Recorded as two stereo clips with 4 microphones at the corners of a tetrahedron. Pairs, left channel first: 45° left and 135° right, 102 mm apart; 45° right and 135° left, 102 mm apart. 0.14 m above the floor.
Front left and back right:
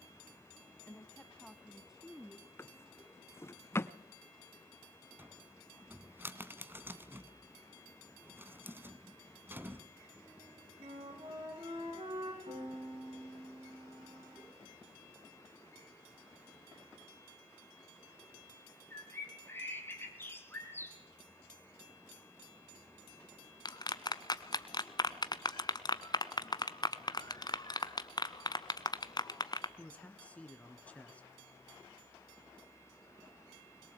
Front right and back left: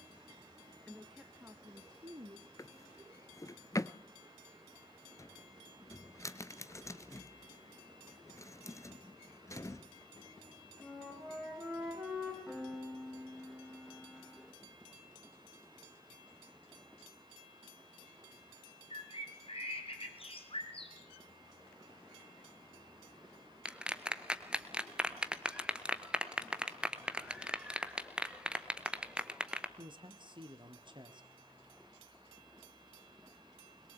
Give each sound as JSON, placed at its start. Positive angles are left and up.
{"t": 0.9, "sound": "a woman speaking", "azimuth_deg": 20, "distance_m": 1.1}
{"t": 2.6, "sound": "a drawer", "azimuth_deg": -10, "distance_m": 0.7}
{"t": 5.2, "sound": "a cupboard door", "azimuth_deg": -80, "distance_m": 1.1}
{"t": 10.8, "sound": "a flute", "azimuth_deg": -145, "distance_m": 8.5}
{"t": 12.5, "sound": "a piano", "azimuth_deg": -140, "distance_m": 6.5}
{"t": 18.9, "sound": "a bird", "azimuth_deg": -20, "distance_m": 2.0}
{"t": 23.6, "sound": "a clap", "azimuth_deg": 60, "distance_m": 1.0}
{"t": 29.8, "sound": "a man speaking", "azimuth_deg": 120, "distance_m": 1.8}